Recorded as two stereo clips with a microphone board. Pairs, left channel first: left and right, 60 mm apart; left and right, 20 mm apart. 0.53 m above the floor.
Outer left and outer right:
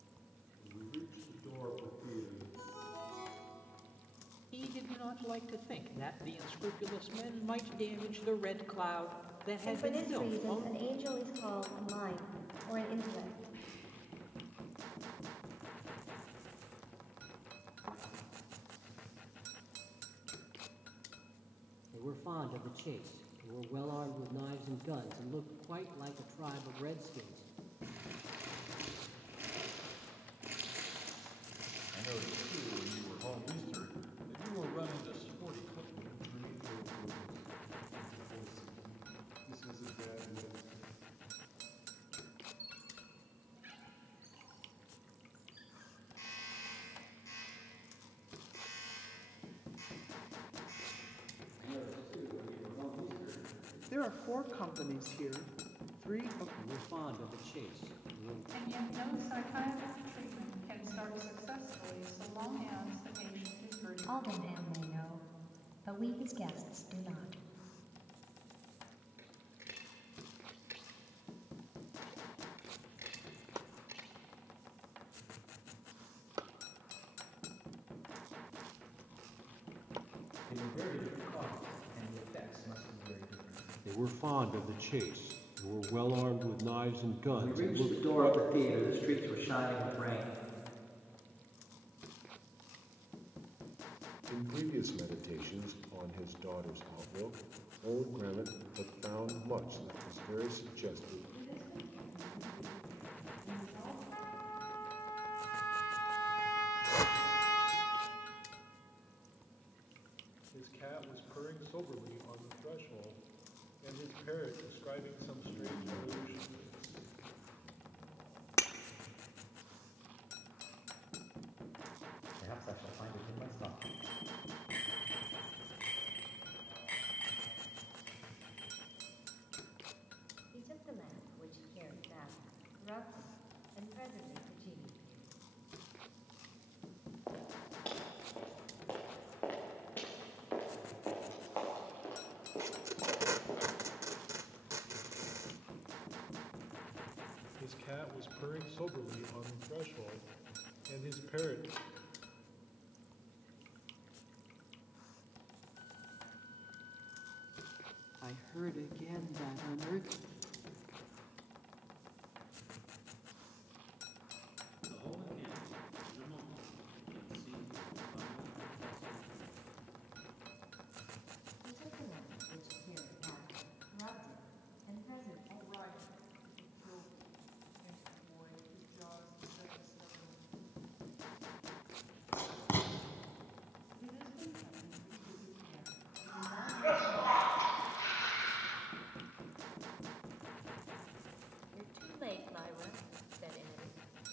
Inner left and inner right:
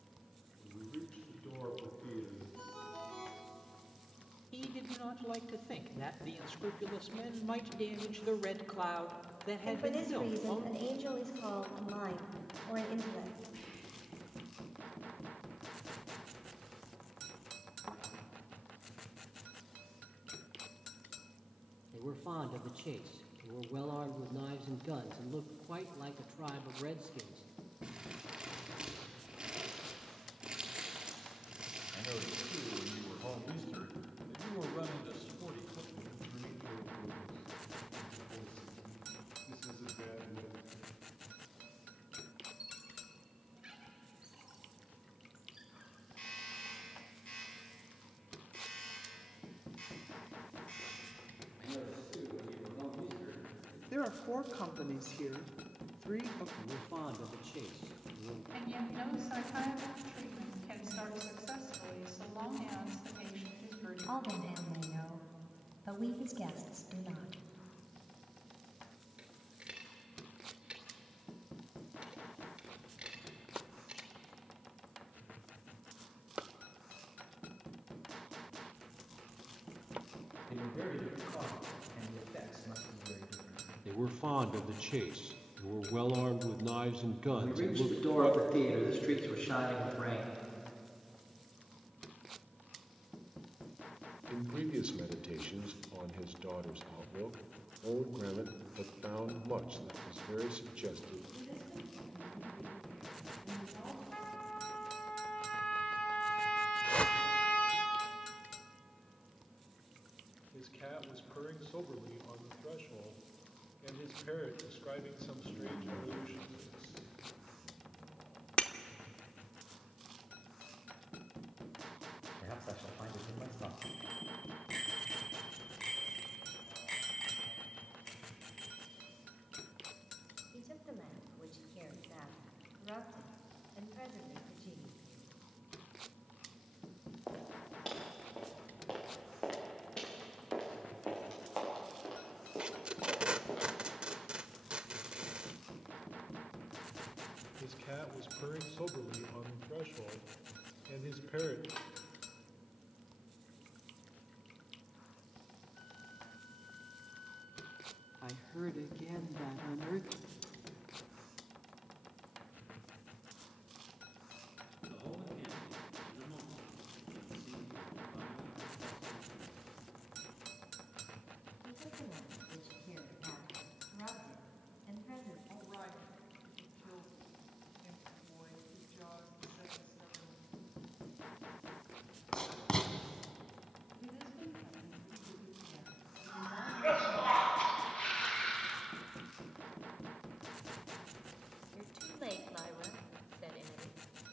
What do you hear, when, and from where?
0.6 s a man speaking: 55° left (ahead or behind), 5.5 m
2.5 s a ringtone: 55° left (ahead or behind), 7 m
4.5 s a man speaking: 20° left (ahead or behind), 1.2 m
9.7 s a woman speaking: 20° left (ahead or behind), 2.5 m
13.5 s whispering: 30° left (ahead or behind), 10 m
17.9 s a thud: 30° right (ahead or behind), 2 m
21.9 s a man speaking: 50° right (ahead or behind), 1.0 m
27.8 s crumpling: 30° right (ahead or behind), 3.5 m
31.9 s a man speaking: 15° left (ahead or behind), 3 m
35.9 s a man speaking: 75° left (ahead or behind), 3.5 m
42.6 s a squeak: 30° right (ahead or behind), 4.5 m
46.2 s a doorbell: 65° left (ahead or behind), 7.5 m
51.6 s a man speaking: 70° left (ahead or behind), 8 m
53.9 s a woman speaking: 20° left (ahead or behind), 1.2 m
56.6 s a man speaking: centre (ahead or behind), 1.3 m
58.5 s a woman speaking: 30° right (ahead or behind), 3.5 m
64.1 s a woman speaking: centre (ahead or behind), 3 m
69.2 s a dropped coin: 45° right (ahead or behind), 2.5 m
73.5 s chopping: 85° right, 0.5 m
80.5 s a man speaking: 25° left (ahead or behind), 3 m
83.8 s a man speaking: 45° right (ahead or behind), 0.8 m
87.3 s a man speaking: 35° left (ahead or behind), 5.5 m
94.3 s a man speaking: 60° right (ahead or behind), 1.4 m
101.3 s a woman speaking: 50° left (ahead or behind), 9.5 m
104.1 s a trumpet: 70° left (ahead or behind), 3.5 m
106.8 s a whoosh: 70° left (ahead or behind), 1.1 m
110.5 s a man speaking: 40° left (ahead or behind), 1.9 m
115.4 s a man speaking: 45° left (ahead or behind), 6 m
118.6 s breaking glass: 55° left (ahead or behind), 0.6 m
122.4 s a man speaking: 50° left (ahead or behind), 1.9 m
123.8 s a bicycle bell: 25° left (ahead or behind), 2.5 m
130.5 s a woman speaking: 25° left (ahead or behind), 3 m
137.3 s footsteps: 15° left (ahead or behind), 4 m; by 143.6 s 40° left (ahead or behind), 9 m
142.6 s tape being pulled: 55° right (ahead or behind), 0.6 m
147.6 s a man speaking: 10° left (ahead or behind), 1.5 m
151.8 s tapping: 30° left (ahead or behind), 1.1 m
155.8 s a flute: 45° left (ahead or behind), 1.1 m
158.2 s a woman speaking: 10° left (ahead or behind), 0.9 m
160.1 s cutlery clinking: 55° left (ahead or behind), 0.8 m
164.9 s a man speaking: centre (ahead or behind), 6.5 m
171.6 s a woman speaking: 75° left (ahead or behind), 4 m
175.5 s a woman speaking: 60° left (ahead or behind), 3.5 m
182.3 s writing: 40° left (ahead or behind), 1.6 m
183.9 s a woman speaking: 15° left (ahead or behind), 4 m
186.3 s a cough: 65° left (ahead or behind), 7.5 m
191.8 s a woman speaking: 30° right (ahead or behind), 1.7 m